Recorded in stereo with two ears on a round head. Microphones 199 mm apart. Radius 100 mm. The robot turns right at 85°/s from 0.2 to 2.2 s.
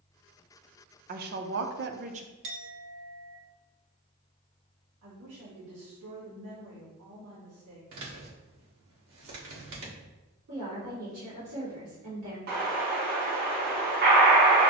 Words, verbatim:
I shall walk that bridge. I wish I could destroy the memory of all my mistakes. We are by nature observers, and therefore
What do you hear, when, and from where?
1.1 s a woman speaking: 130° right, 0.5 m; by 2.3 s 35° right, 0.5 m
2.4 s a clink: 60° right (ahead or behind), 0.8 m
5.0 s a woman speaking: 65° right (ahead or behind), 1.6 m
7.9 s a man speaking: 65° right (ahead or behind), 1.7 m
10.5 s a woman speaking: 80° right, 2 m
12.5 s an explosion: 50° right (ahead or behind), 1.4 m